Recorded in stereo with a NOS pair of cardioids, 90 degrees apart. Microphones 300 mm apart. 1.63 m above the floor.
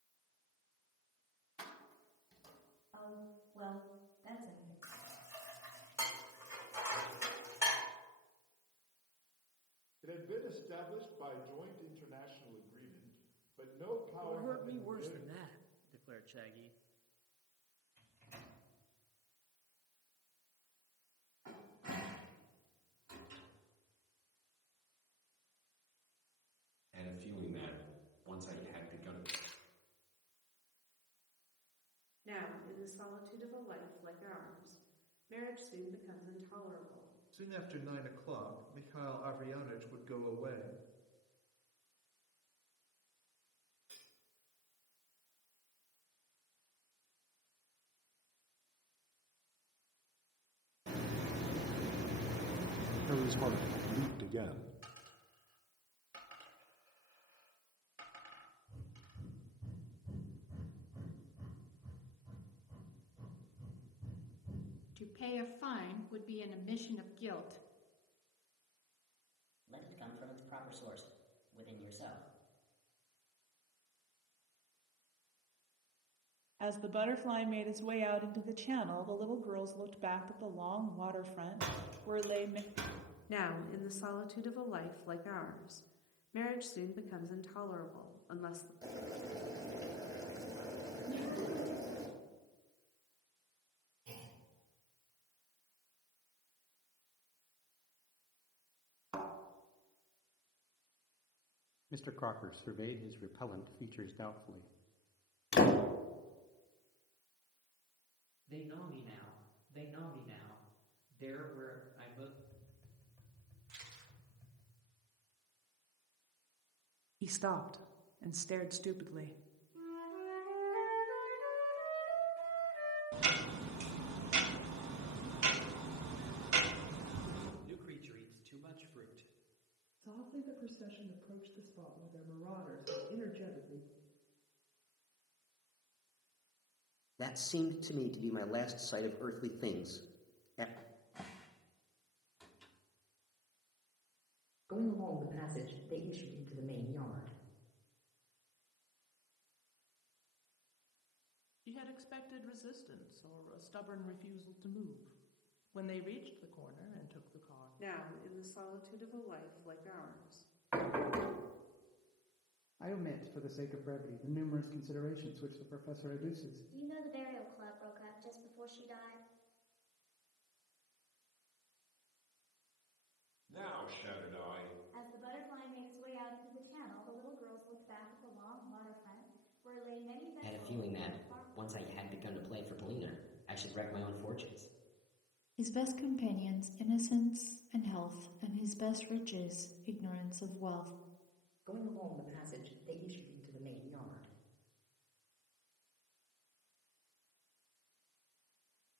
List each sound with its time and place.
1.6 s keys jangling: 15° right, 3 m
2.9 s a woman speaking: 20° right, 2.5 m
4.8 s dishes clattering: 10° right, 2.5 m
10.0 s a man speaking: 15° right, 1.3 m
14.2 s a man speaking: 50° right, 0.5 m
18.0 s a microwave: 30° right, 3 m
21.4 s a cupboard door: 55° right, 2.5 m
26.9 s a man speaking: 50° right, 3 m
29.2 s a camera shutter: 5° left, 1.2 m
32.2 s a woman speaking: 35° right, 2 m
37.3 s a man speaking: 65° right, 1.3 m
43.9 s cutlery clinking: 55° right, 3 m
50.9 s a hiss: 40° right, 2.5 m
53.1 s a man speaking: 15° right, 0.6 m
54.8 s a dropped coin: 10° right, 3.5 m
58.7 s breathing: 10° right, 2.5 m
65.0 s a woman speaking: 45° left, 0.8 m
69.7 s a man speaking: 20° right, 2 m
76.6 s a woman speaking: 25° right, 0.5 m
81.6 s a door slam: 70° right, 1.4 m
83.3 s a woman speaking: 55° left, 0.7 m
88.8 s boiling: 15° right, 2.5 m
91.1 s laughter: 30° right, 3 m
94.0 s a clunk: 70° right, 2 m
99.1 s a thud: 15° right, 3.5 m
101.9 s a man speaking: 15° left, 0.5 m
105.5 s a door slam: 35° left, 1.4 m
108.5 s a man speaking: 50° right, 2 m
112.4 s tapping: 10° right, 1.6 m
113.7 s a camera shutter: 60° right, 2.5 m
117.2 s a woman speaking: 45° right, 0.6 m
119.8 s a flute: 55° right, 1.5 m
123.1 s ticking: 70° right, 1.1 m
127.6 s a man speaking: 65° right, 1.2 m
130.0 s a woman speaking: 70° right, 3.5 m
132.9 s a cowbell: 45° right, 1.3 m
137.2 s a man speaking: 15° left, 0.7 m
140.8 s a cupboard door: straight ahead, 0.7 m
144.7 s a man speaking: 5° right, 1.8 m
151.7 s a woman speaking: 45° left, 0.6 m
157.8 s a woman speaking: 30° left, 1.0 m
160.7 s knocking: 10° right, 2.5 m
162.8 s a man speaking: 10° left, 0.7 m
166.7 s a woman speaking: 50° right, 1.8 m
173.5 s a man speaking: 45° right, 3 m
174.9 s a woman speaking: 60° right, 3.5 m
180.4 s a man speaking: 20° left, 1.6 m
185.6 s a woman speaking: 25° left, 0.8 m
191.7 s a man speaking: 25° right, 2.0 m